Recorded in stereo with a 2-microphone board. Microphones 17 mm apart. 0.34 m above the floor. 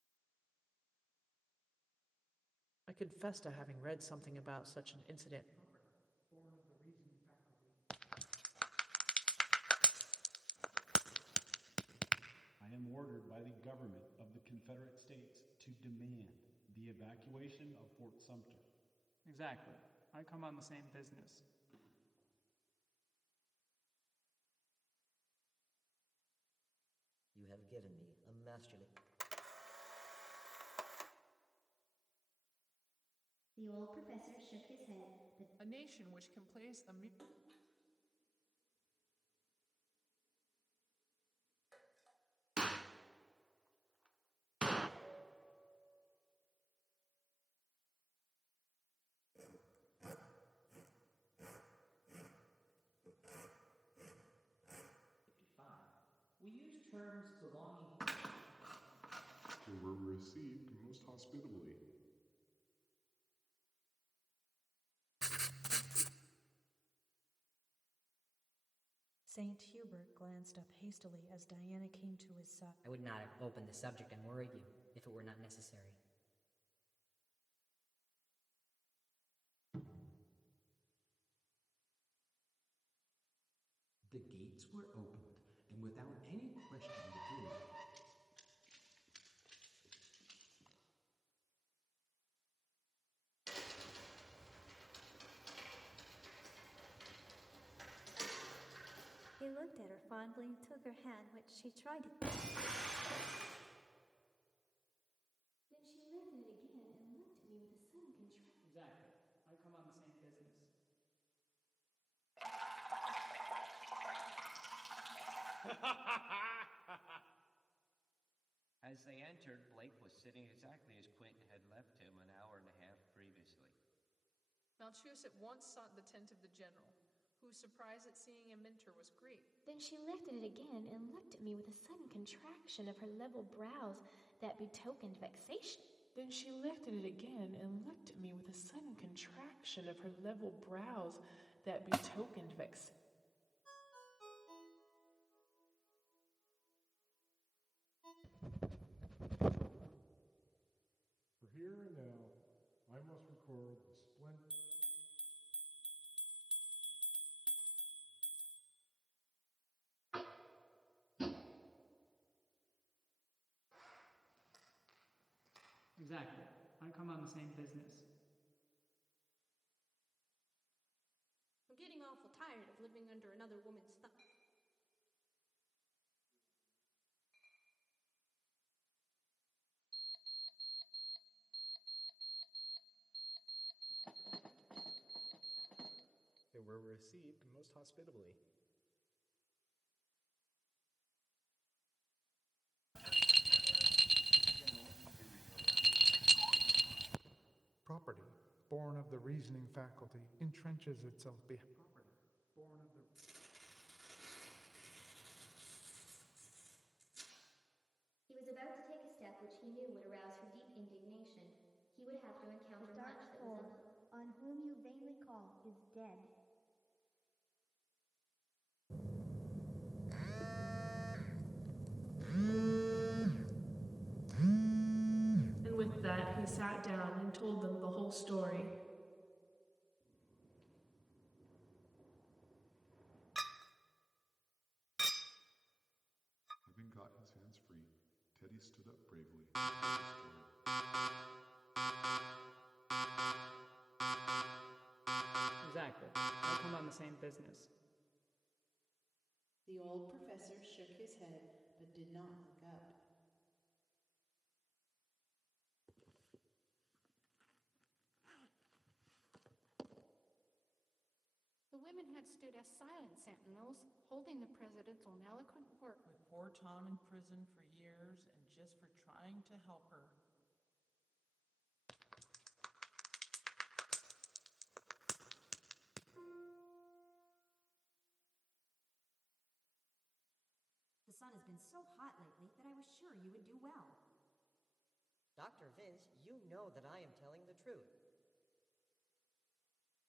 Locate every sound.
2.9 s a woman speaking: 30° left (ahead or behind), 1.0 m
5.5 s a man speaking: 75° left (ahead or behind), 6 m
7.9 s a crack: 70° left (ahead or behind), 0.6 m
12.6 s a man speaking: 60° left (ahead or behind), 1.9 m
19.2 s a woman speaking: 40° right (ahead or behind), 1.8 m
21.7 s a drawer: 15° left (ahead or behind), 9 m
27.4 s a man speaking: 10° right (ahead or behind), 1.3 m
29.0 s a camera shutter: 45° right (ahead or behind), 0.7 m
33.6 s a woman speaking: 55° left (ahead or behind), 5 m
35.6 s a woman speaking: 20° right (ahead or behind), 1.5 m
37.2 s a splash: 15° right (ahead or behind), 1.8 m
42.6 s a gunshot: 70° right (ahead or behind), 1.0 m
45.0 s a piano: 80° left, 8.5 m
49.4 s sawing: 10° right (ahead or behind), 3 m
55.3 s a man speaking: 85° left, 7.5 m
58.0 s scissors: 55° left (ahead or behind), 3 m
59.7 s a man speaking: 50° left (ahead or behind), 3 m
65.2 s writing: 30° right (ahead or behind), 0.7 m
69.3 s a woman speaking: 40° left (ahead or behind), 1.2 m
72.8 s a man speaking: 35° left (ahead or behind), 1.5 m
79.7 s a cupboard door: 70° left (ahead or behind), 2.5 m
84.0 s a man speaking: 45° left (ahead or behind), 4 m
86.6 s a squeak: 55° left (ahead or behind), 5 m
87.9 s running footsteps: 80° left, 5 m; by 90.8 s 60° left (ahead or behind), 6.5 m
93.5 s a crack: 55° left (ahead or behind), 7 m
99.4 s a woman speaking: 15° left (ahead or behind), 1.3 m
102.2 s breaking glass: 75° left (ahead or behind), 7 m
105.7 s a woman speaking: 20° left (ahead or behind), 6 m
108.6 s a woman speaking: 15° left (ahead or behind), 9.5 m
112.4 s dripping: 10° left (ahead or behind), 8 m
115.6 s laughter: 25° left (ahead or behind), 1.3 m
118.8 s a man speaking: 55° right (ahead or behind), 1.9 m
124.8 s a woman speaking: 30° right (ahead or behind), 1.4 m
129.7 s a woman speaking: 45° left (ahead or behind), 1.3 m
136.2 s a woman speaking: 35° left (ahead or behind), 1.5 m
141.9 s a splash: 20° right (ahead or behind), 0.9 m
143.7 s a ringtone: 70° left (ahead or behind), 2.5 m
148.2 s breathing: 50° left (ahead or behind), 0.5 m
151.4 s a man speaking: 45° right (ahead or behind), 2.5 m
154.5 s a bell: 70° right (ahead or behind), 2 m
160.1 s tapping: 10° right (ahead or behind), 2 m
163.7 s a zipper: 70° left (ahead or behind), 7.5 m
166.0 s a woman speaking: 70° left (ahead or behind), 4 m
171.7 s a woman speaking: 30° left (ahead or behind), 1.6 m
174.2 s a clink: 85° left, 9.5 m
179.9 s an alarm clock: 75° left (ahead or behind), 1.0 m
186.5 s a man speaking: 20° left (ahead or behind), 1.1 m
192.9 s a rattle: 25° right (ahead or behind), 0.6 m
197.9 s a man speaking: 10° right (ahead or behind), 1.2 m
201.8 s a man speaking: 65° left (ahead or behind), 4 m
203.2 s tearing paper: 15° right (ahead or behind), 6 m
208.3 s a woman speaking: 55° left (ahead or behind), 7.5 m
212.8 s a woman speaking: 60° right (ahead or behind), 2 m
218.9 s a phone buzzing: 15° left (ahead or behind), 0.6 m
225.6 s a woman speaking: 10° right (ahead or behind), 5 m
230.0 s snoring: 5° right (ahead or behind), 7 m
233.3 s a clink: 15° right (ahead or behind), 0.6 m
236.7 s a man speaking: 50° right (ahead or behind), 2.5 m
239.6 s an alarm: 30° left (ahead or behind), 2.5 m
245.6 s a woman speaking: centre (ahead or behind), 0.9 m
249.7 s a woman speaking: 10° right (ahead or behind), 7.5 m
255.9 s a zipper: 35° left (ahead or behind), 0.7 m
261.7 s a woman speaking: centre (ahead or behind), 1.4 m
266.1 s a woman speaking: 5° right (ahead or behind), 1.8 m
271.9 s a crack: 30° left (ahead or behind), 0.9 m
276.1 s a piano: 60° left (ahead or behind), 4.5 m
281.1 s a woman speaking: 10° right (ahead or behind), 3 m
285.4 s a man speaking: 30° right (ahead or behind), 1.5 m